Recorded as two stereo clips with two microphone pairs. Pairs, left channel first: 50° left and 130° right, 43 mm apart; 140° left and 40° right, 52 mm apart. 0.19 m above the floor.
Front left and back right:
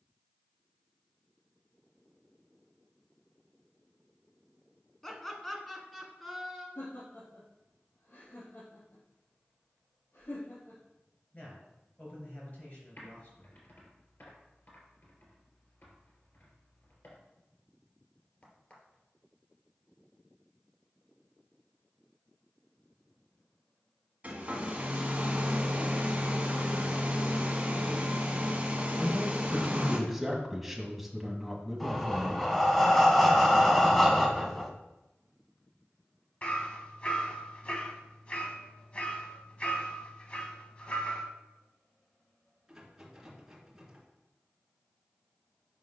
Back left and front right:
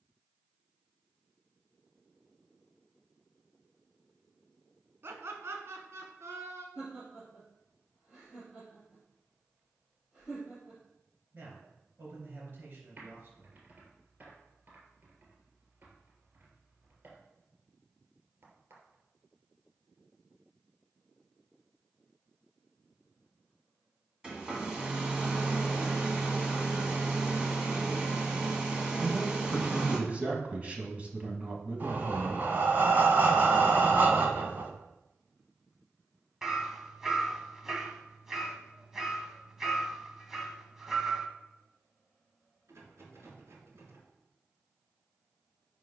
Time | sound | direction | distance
5.0 | laughter | 30° right | 1.7 m
6.8 | laughter | 45° left | 4.5 m
11.3 | a man speaking | 5° left | 3.5 m
13.0 | typing on a keyboard | 10° left | 3.5 m
18.4 | a crack | 5° right | 3 m
24.2 | a hair dryer | 105° right | 1.9 m
29.0 | a man speaking | 50° right | 1.6 m
31.8 | breathing | 35° right | 1.2 m
36.4 | hammering | 35° left | 1.1 m
42.7 | a rattle | 55° right | 3 m